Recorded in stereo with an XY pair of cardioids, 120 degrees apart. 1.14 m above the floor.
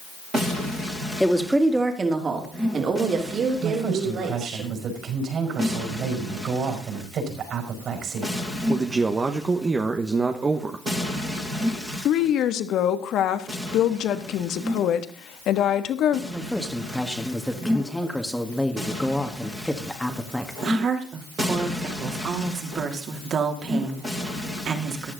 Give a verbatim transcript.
It was pretty dark in the hall, and only a few dim lights. My first impression was that the cantankerous old lady would go off in a fit of apoplexy. Well, the geological era is not over. Three years ago, Kraft, Bill Judkins, a poet, and I took our... My first impression was that the cantankerous old lady would go off in a fit of apoplexy. The heart of poor Pickles almost burst with dull pain, and his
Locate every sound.
1.2 s a woman speaking: straight ahead, 2.5 m; by 4.6 s 65° right, 5 m
3.6 s a woman speaking: 55° right, 5.5 m
8.7 s a man speaking: 30° right, 1.1 m
12.1 s a woman speaking: 65° left, 1.3 m
16.3 s a woman speaking: straight ahead, 1.6 m
20.6 s a woman speaking: 50° right, 3 m